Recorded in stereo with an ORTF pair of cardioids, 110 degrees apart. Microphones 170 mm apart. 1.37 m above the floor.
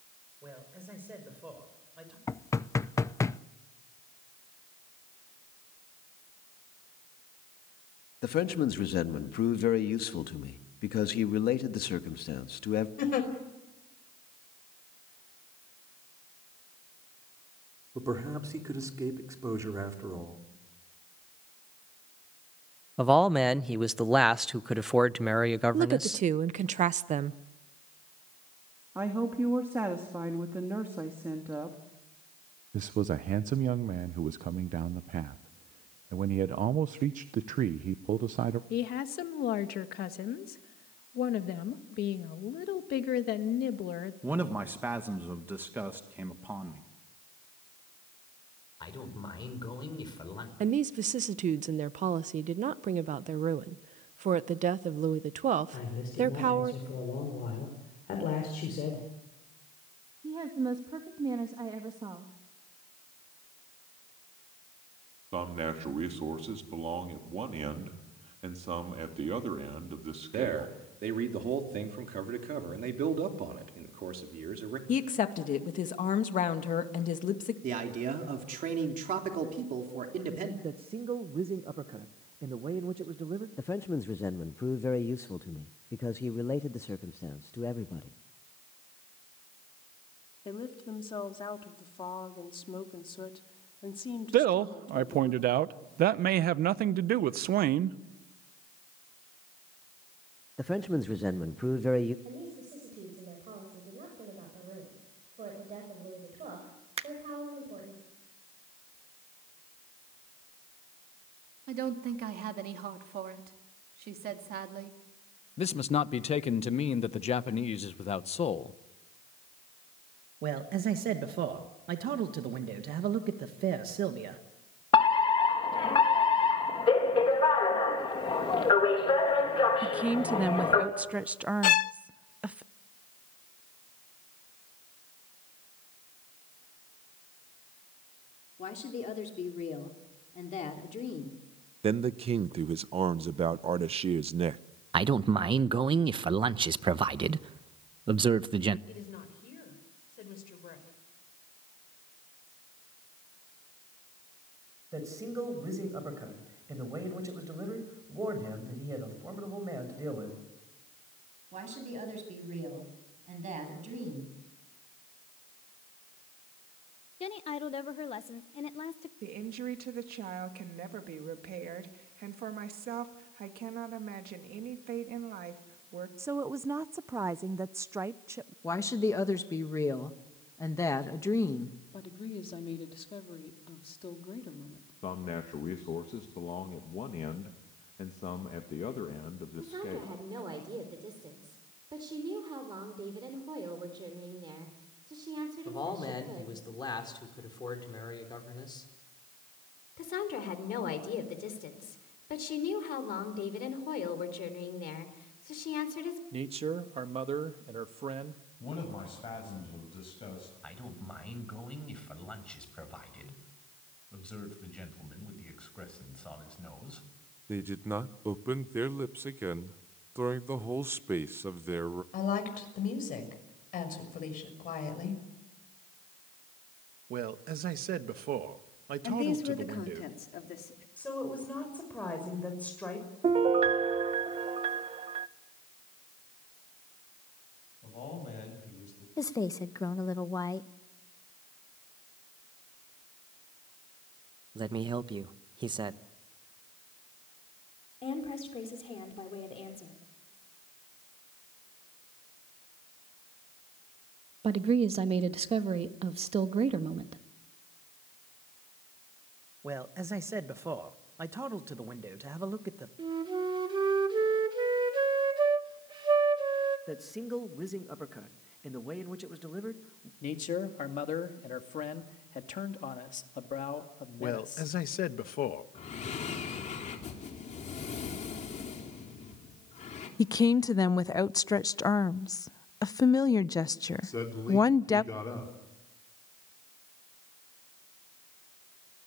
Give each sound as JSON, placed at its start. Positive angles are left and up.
{"t": 0.4, "sound": "a man speaking", "azimuth_deg": -15, "distance_m": 6.0}
{"t": 2.3, "sound": "knocking", "azimuth_deg": 20, "distance_m": 0.6}
{"t": 8.2, "sound": "a man speaking", "azimuth_deg": 65, "distance_m": 1.6}
{"t": 13.0, "sound": "a giggle", "azimuth_deg": 60, "distance_m": 4.0}
{"t": 17.9, "sound": "a man speaking", "azimuth_deg": -20, "distance_m": 3.5}
{"t": 23.0, "sound": "a man speaking", "azimuth_deg": -5, "distance_m": 0.6}
{"t": 25.7, "sound": "a woman speaking", "azimuth_deg": -50, "distance_m": 0.9}
{"t": 28.9, "sound": "a woman speaking", "azimuth_deg": -15, "distance_m": 2.5}
{"t": 32.7, "sound": "a man speaking", "azimuth_deg": -50, "distance_m": 0.8}
{"t": 38.7, "sound": "a woman speaking", "azimuth_deg": 70, "distance_m": 1.8}
{"t": 44.2, "sound": "a man speaking", "azimuth_deg": -10, "distance_m": 1.8}
{"t": 48.8, "sound": "a man speaking", "azimuth_deg": 25, "distance_m": 5.0}
{"t": 50.6, "sound": "a woman speaking", "azimuth_deg": -50, "distance_m": 1.0}
{"t": 55.7, "sound": "a man speaking", "azimuth_deg": 60, "distance_m": 4.5}
{"t": 60.2, "sound": "a woman speaking", "azimuth_deg": -25, "distance_m": 2.0}
{"t": 65.3, "sound": "a man speaking", "azimuth_deg": -40, "distance_m": 3.0}
{"t": 70.3, "sound": "a man speaking", "azimuth_deg": -60, "distance_m": 3.5}
{"t": 74.9, "sound": "a woman speaking", "azimuth_deg": 50, "distance_m": 2.5}
{"t": 77.6, "sound": "a man speaking", "azimuth_deg": -55, "distance_m": 3.5}
{"t": 80.6, "sound": "a man speaking", "azimuth_deg": -35, "distance_m": 1.4}
{"t": 83.6, "sound": "a man speaking", "azimuth_deg": 15, "distance_m": 0.7}
{"t": 90.5, "sound": "a woman speaking", "azimuth_deg": 30, "distance_m": 2.5}
{"t": 94.3, "sound": "a man speaking", "azimuth_deg": -65, "distance_m": 0.8}
{"t": 100.6, "sound": "a man speaking", "azimuth_deg": 0, "distance_m": 1.0}
{"t": 102.2, "sound": "a woman speaking", "azimuth_deg": -45, "distance_m": 6.5}
{"t": 107.0, "sound": "a finger snap", "azimuth_deg": -40, "distance_m": 1.3}
{"t": 111.7, "sound": "a woman speaking", "azimuth_deg": -65, "distance_m": 3.0}
{"t": 115.6, "sound": "a man speaking", "azimuth_deg": 40, "distance_m": 1.1}
{"t": 120.4, "sound": "a man speaking", "azimuth_deg": -70, "distance_m": 2.0}
{"t": 124.9, "sound": "a fire alarm", "azimuth_deg": 30, "distance_m": 4.0}
{"t": 129.8, "sound": "a woman speaking", "azimuth_deg": -10, "distance_m": 0.7}
{"t": 131.6, "sound": "a violin", "azimuth_deg": 55, "distance_m": 0.6}
{"t": 138.6, "sound": "a woman speaking", "azimuth_deg": 45, "distance_m": 3.0}
{"t": 141.8, "sound": "a man speaking", "azimuth_deg": -35, "distance_m": 0.7}
{"t": 144.9, "sound": "a man speaking", "azimuth_deg": -30, "distance_m": 0.8}
{"t": 148.9, "sound": "a woman speaking", "azimuth_deg": 60, "distance_m": 5.5}
{"t": 154.9, "sound": "a man speaking", "azimuth_deg": -20, "distance_m": 6.5}
{"t": 161.5, "sound": "a woman speaking", "azimuth_deg": -45, "distance_m": 8.0}
{"t": 167.2, "sound": "a woman speaking", "azimuth_deg": 35, "distance_m": 1.4}
{"t": 169.2, "sound": "a woman speaking", "azimuth_deg": -65, "distance_m": 3.0}
{"t": 176.2, "sound": "a woman speaking", "azimuth_deg": -15, "distance_m": 0.7}
{"t": 178.6, "sound": "a woman speaking", "azimuth_deg": 20, "distance_m": 1.9}
{"t": 181.9, "sound": "a woman speaking", "azimuth_deg": 35, "distance_m": 3.0}
{"t": 185.0, "sound": "a man speaking", "azimuth_deg": 45, "distance_m": 2.0}
{"t": 189.6, "sound": "a woman speaking", "azimuth_deg": -25, "distance_m": 3.5}
{"t": 195.7, "sound": "a man speaking", "azimuth_deg": 25, "distance_m": 5.5}
{"t": 200.0, "sound": "a woman speaking", "azimuth_deg": 65, "distance_m": 4.5}
{"t": 206.3, "sound": "a man speaking", "azimuth_deg": -35, "distance_m": 1.4}
{"t": 208.6, "sound": "a man speaking", "azimuth_deg": 30, "distance_m": 7.5}
{"t": 210.6, "sound": "a man speaking", "azimuth_deg": 5, "distance_m": 6.0}
{"t": 217.5, "sound": "a man speaking", "azimuth_deg": -15, "distance_m": 1.0}
{"t": 222.1, "sound": "a woman speaking", "azimuth_deg": 55, "distance_m": 6.5}
{"t": 227.1, "sound": "a man speaking", "azimuth_deg": -65, "distance_m": 1.3}
{"t": 229.0, "sound": "a woman speaking", "azimuth_deg": 65, "distance_m": 3.0}
{"t": 231.0, "sound": "a woman speaking", "azimuth_deg": 10, "distance_m": 6.0}
{"t": 233.2, "sound": "a piano", "azimuth_deg": -40, "distance_m": 1.0}
{"t": 237.8, "sound": "a man speaking", "azimuth_deg": 50, "distance_m": 9.0}
{"t": 239.2, "sound": "a woman speaking", "azimuth_deg": 20, "distance_m": 1.4}
{"t": 244.6, "sound": "a man speaking", "azimuth_deg": -30, "distance_m": 1.1}
{"t": 248.0, "sound": "a woman speaking", "azimuth_deg": 35, "distance_m": 5.0}
{"t": 254.4, "sound": "a woman speaking", "azimuth_deg": -35, "distance_m": 1.6}
{"t": 259.6, "sound": "a man speaking", "azimuth_deg": -15, "distance_m": 1.5}
{"t": 263.0, "sound": "a flute", "azimuth_deg": -30, "distance_m": 1.7}
{"t": 266.9, "sound": "a man speaking", "azimuth_deg": 0, "distance_m": 1.7}
{"t": 270.2, "sound": "a man speaking", "azimuth_deg": 50, "distance_m": 2.0}
{"t": 274.2, "sound": "a man speaking", "azimuth_deg": 60, "distance_m": 1.1}
{"t": 275.7, "sound": "breathing", "azimuth_deg": 45, "distance_m": 3.5}
{"t": 280.2, "sound": "a woman speaking", "azimuth_deg": 20, "distance_m": 0.5}
{"t": 284.0, "sound": "a man speaking", "azimuth_deg": 20, "distance_m": 4.5}